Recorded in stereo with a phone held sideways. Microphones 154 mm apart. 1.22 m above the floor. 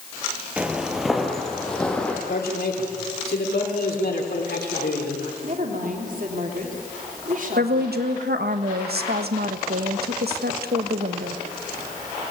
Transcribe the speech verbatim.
Margaret Maple, see that both of those men are putting extra duty on. Never mind, said Margaret. We shall. Beverly drew her arm away spasmodically and took a step toward the window.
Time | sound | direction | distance
0.6 | footsteps | 10° right (ahead or behind) | 1.8 m
2.3 | a man speaking | 80° left | 4.5 m
5.4 | a woman speaking | 60° right (ahead or behind) | 3 m
7.6 | a woman speaking | 80° right | 1.3 m